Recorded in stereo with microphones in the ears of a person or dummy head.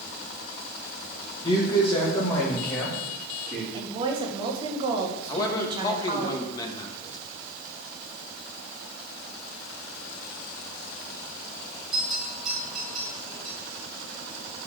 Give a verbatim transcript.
Duke is at the mining camp. And boys of molten gold. However, talking those men now.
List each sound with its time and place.
1.4 s a man speaking: 25° left (ahead or behind), 1.6 m; by 3.6 s 5° right (ahead or behind), 3 m
3.7 s a woman speaking: 25° right (ahead or behind), 1.8 m
5.3 s a man speaking: 25° left (ahead or behind), 1.5 m
11.9 s a bell: centre (ahead or behind), 3 m